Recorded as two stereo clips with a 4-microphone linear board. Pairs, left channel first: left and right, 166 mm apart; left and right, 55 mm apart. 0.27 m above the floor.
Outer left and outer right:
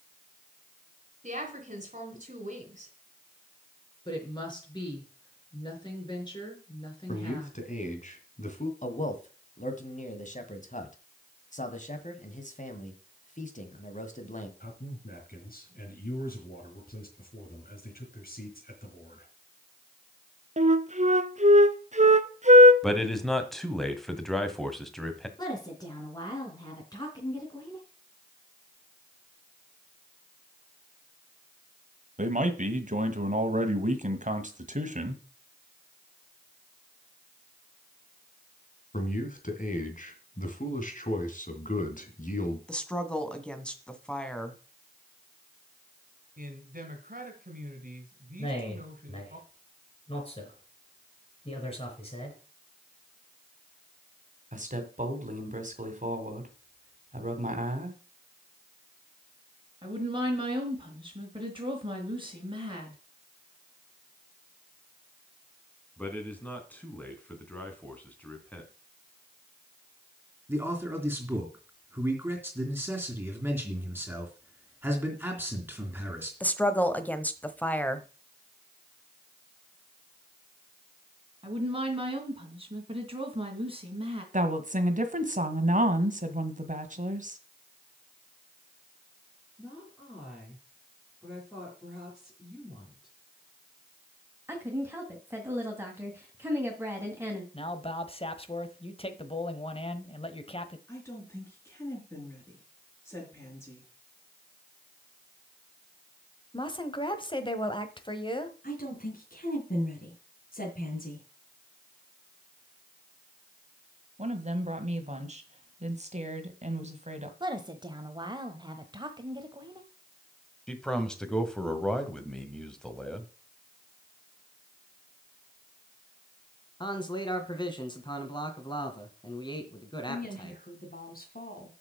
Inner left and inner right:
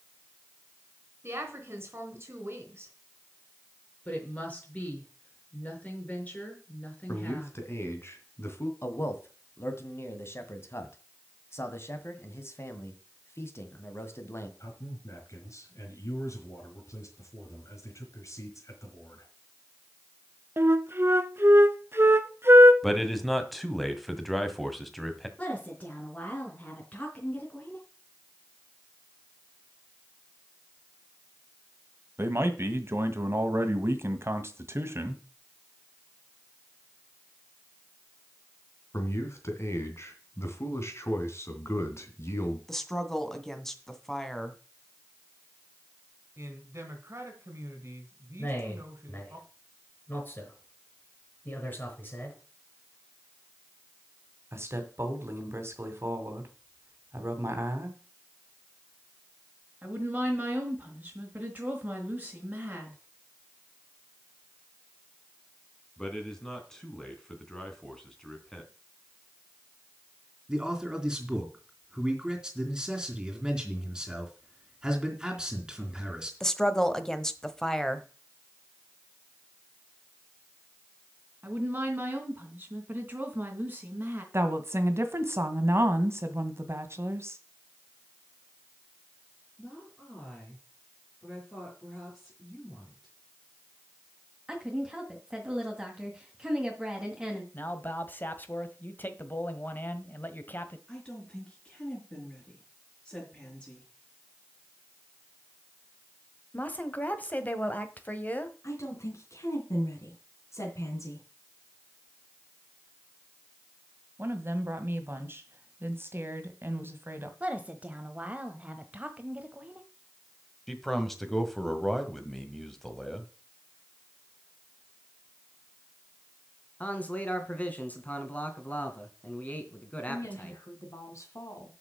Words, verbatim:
The Africans formed two wings. But it must be nothing venture, nothing From have. Youth to age, the food. A wolf lurked near the shepherd's hut, saw the shepherd and his family feasting on a roasted lamb. Cotton napkins and ewers of water were placed before them as they took their seats at the board. But it is not too late for the dry forces to repent. Let us sit down a while and have a talk and get acquainted. They might be, joined to an already weakened constitution. From youth to age, the foolish choice of goods yield the struggle against the fire. In democratic communities, these nay, notions nay, are... not so. The other softly said. I stepped boldly and briskly forward. I rubbed my eye. I wouldn't mind my own punishment, but it drove my Lucy mad. But it is not too late for the dry forces to repent. The author of this book, who regrets the necessity of mentioning himself, has been absent from Paris. The struggle against the fire. I wouldn't mind my own punishment, but it drove my Lucy mad. Thou wilt sing a different song anon, said one of the bachelors. Not I, but I thought perhaps you might. I couldn't help it, said the little doctor, coming up red and Anna. Now, Bob Sapsworth, you take the bowling one end and let your captain... I don't think he can have been ready, said Pansy. Moss and Grab say they will act for you. I don't think he can have been ready, said Pansy. One of them brought me a bunch, then stared and was afraid of... Let us sit down a while and have a talk and get acquainted. She promised to go for a ride with me, mused the lad. Hans laid our provisions upon a block of lava, and we ate with a good appetite. We had heard the bombs fall,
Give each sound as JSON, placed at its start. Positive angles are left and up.
{"t": 1.2, "sound": "a woman speaking", "side_deg": -45, "distance_m": 4.0}
{"t": 4.0, "sound": "a woman speaking", "side_deg": 25, "distance_m": 5.0}
{"t": 7.1, "sound": "a man speaking", "side_deg": 45, "distance_m": 3.0}
{"t": 8.8, "sound": "a man speaking", "side_deg": 50, "distance_m": 1.8}
{"t": 14.6, "sound": "a man speaking", "side_deg": 65, "distance_m": 4.0}
{"t": 20.6, "sound": "a flute", "side_deg": -45, "distance_m": 0.7}
{"t": 22.8, "sound": "a man speaking", "side_deg": 0, "distance_m": 1.5}
{"t": 25.4, "sound": "a woman speaking", "side_deg": 25, "distance_m": 3.5}
{"t": 32.2, "sound": "a man speaking", "side_deg": -50, "distance_m": 1.6}
{"t": 38.9, "sound": "a man speaking", "side_deg": 50, "distance_m": 2.5}
{"t": 42.7, "sound": "a woman speaking", "side_deg": 5, "distance_m": 1.7}
{"t": 46.4, "sound": "a man speaking", "side_deg": -55, "distance_m": 2.5}
{"t": 48.4, "sound": "a man speaking", "side_deg": 30, "distance_m": 4.5}
{"t": 54.5, "sound": "a man speaking", "side_deg": -50, "distance_m": 2.5}
{"t": 59.8, "sound": "a woman speaking", "side_deg": -30, "distance_m": 4.5}
{"t": 66.0, "sound": "a man speaking", "side_deg": 10, "distance_m": 2.5}
{"t": 70.5, "sound": "a man speaking", "side_deg": -15, "distance_m": 3.5}
{"t": 76.4, "sound": "a woman speaking", "side_deg": 10, "distance_m": 1.1}
{"t": 81.4, "sound": "a woman speaking", "side_deg": -35, "distance_m": 3.0}
{"t": 84.3, "sound": "a woman speaking", "side_deg": -50, "distance_m": 1.7}
{"t": 89.6, "sound": "a woman speaking", "side_deg": 0, "distance_m": 4.5}
{"t": 94.5, "sound": "a woman speaking", "side_deg": -15, "distance_m": 2.0}
{"t": 97.5, "sound": "a man speaking", "side_deg": 35, "distance_m": 1.3}
{"t": 100.9, "sound": "a woman speaking", "side_deg": 15, "distance_m": 5.0}
{"t": 106.5, "sound": "a woman speaking", "side_deg": 30, "distance_m": 1.5}
{"t": 108.6, "sound": "a woman speaking", "side_deg": 60, "distance_m": 3.0}
{"t": 114.2, "sound": "a woman speaking", "side_deg": -45, "distance_m": 1.8}
{"t": 117.4, "sound": "a woman speaking", "side_deg": -25, "distance_m": 1.1}
{"t": 120.7, "sound": "a man speaking", "side_deg": 5, "distance_m": 1.7}
{"t": 126.8, "sound": "a man speaking", "side_deg": 25, "distance_m": 2.0}
{"t": 130.1, "sound": "a woman speaking", "side_deg": 60, "distance_m": 3.0}